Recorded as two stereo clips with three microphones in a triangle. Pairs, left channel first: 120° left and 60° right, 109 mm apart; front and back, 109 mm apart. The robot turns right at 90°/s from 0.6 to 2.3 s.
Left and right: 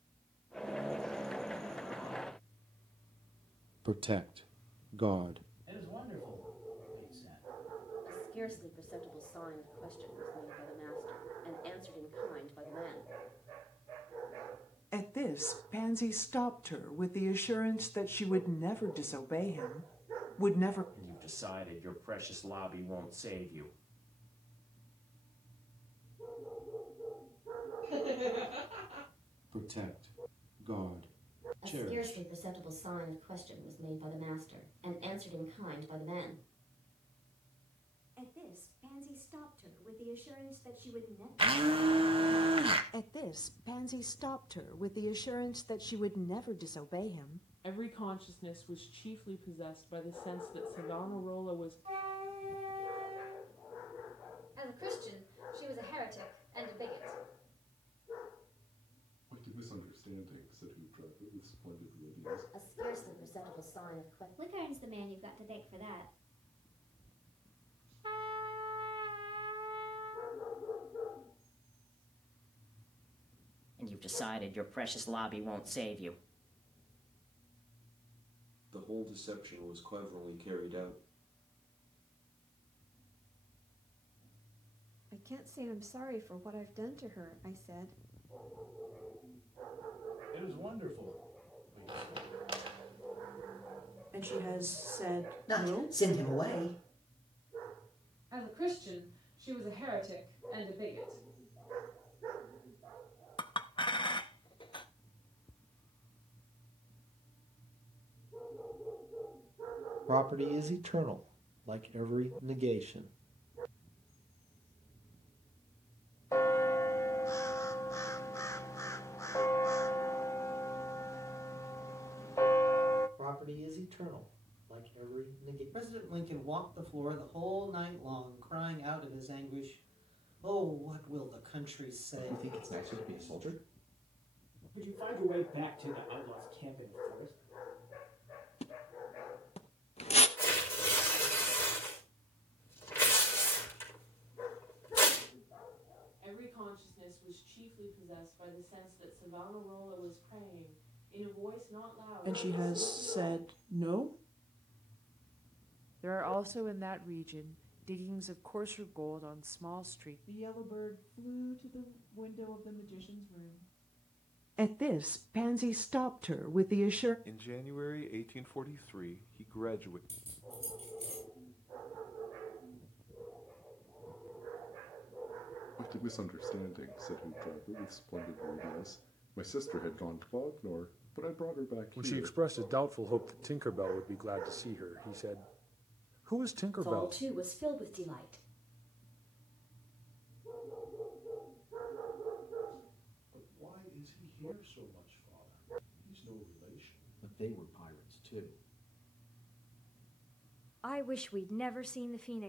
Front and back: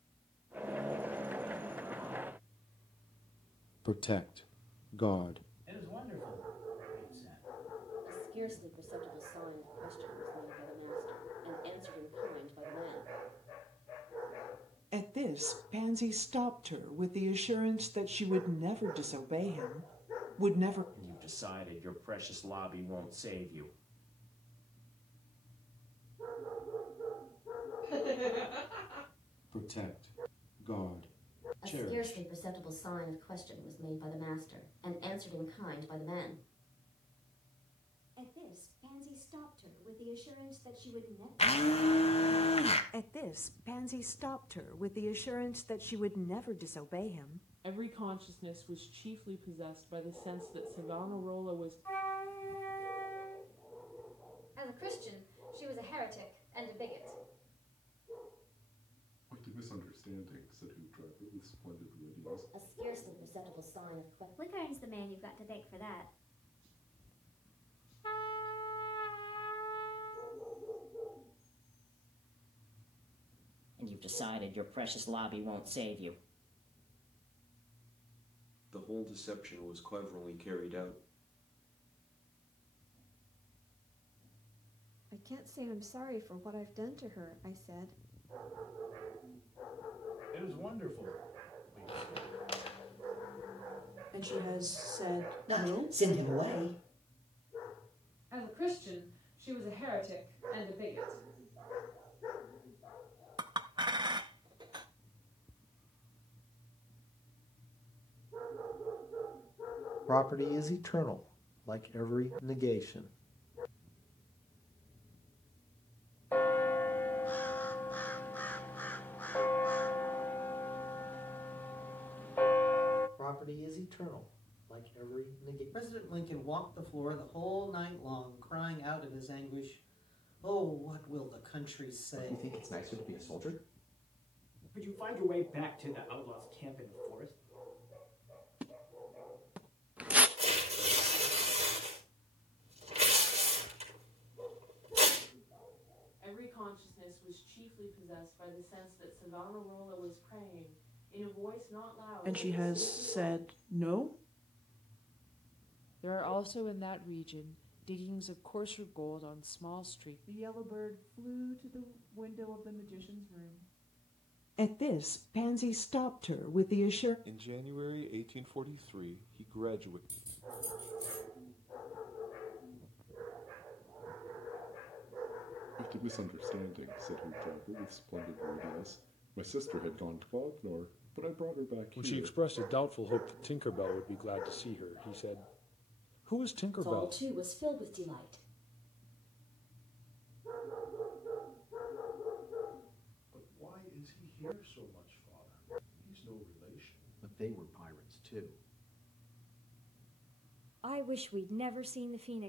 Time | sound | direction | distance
3.9 | a man speaking | 30° right | 0.7 m
5.7 | a man speaking | 110° right | 7 m
8.1 | a woman speaking | 160° right | 3 m
14.9 | a woman speaking | 170° right | 1.3 m
20.9 | a man speaking | 120° right | 2.5 m
27.8 | laughter | 75° right | 7 m
29.5 | a man speaking | 30° right | 3 m
31.6 | a woman speaking | 55° right | 5.5 m
38.2 | a woman speaking | 130° right | 3 m
41.4 | a blender | 25° right | 1.2 m
42.9 | a woman speaking | 65° left | 0.7 m
47.6 | a woman speaking | 150° left | 1.1 m
51.9 | a flute | 70° right | 3 m
54.6 | a woman speaking | 115° right | 5.5 m
59.3 | a man speaking | 85° right | 9 m
62.5 | a woman speaking | 175° left | 3 m
64.4 | a woman speaking | 70° right | 2 m
68.0 | a trumpet | 30° right | 1.3 m
73.8 | a man speaking | 150° right | 1.7 m
78.7 | a man speaking | 95° right | 2.5 m
85.1 | a woman speaking | 120° right | 1.4 m
90.3 | a man speaking | 90° right | 6 m
91.9 | a squeak | 30° right | 1.9 m
94.1 | a woman speaking | 130° right | 2.5 m
95.5 | a man speaking | 170° left | 4.5 m
98.3 | a woman speaking | 115° right | 5 m
103.4 | a clink | 145° left | 0.7 m
110.1 | a man speaking | 60° right | 1.2 m
116.3 | a bell | 65° left | 0.6 m
123.2 | a man speaking | 50° right | 3.5 m
125.7 | a man speaking | 35° right | 3 m
132.2 | a man speaking | 65° right | 1.3 m
134.7 | a man speaking | 90° right | 8.5 m
138.6 | a splash | 105° left | 0.8 m
140.4 | tearing paper | 175° right | 4.5 m
146.2 | a woman speaking | 75° right | 8.5 m
152.2 | a woman speaking | 105° right | 1.2 m
156.0 | a woman speaking | 5° left | 0.6 m
160.3 | a woman speaking | 105° left | 1.8 m
164.6 | a woman speaking | 20° left | 0.5 m
167.2 | a man speaking | 170° right | 0.8 m
170.1 | keys jangling | 65° right | 7.5 m
175.8 | a man speaking | 175° left | 1.5 m
182.0 | a man speaking | straight ahead | 0.7 m
186.8 | a woman speaking | 135° right | 3.5 m
193.3 | a man speaking | 75° right | 6 m
197.2 | a man speaking | 95° left | 1.8 m
200.8 | a woman speaking | 155° right | 0.7 m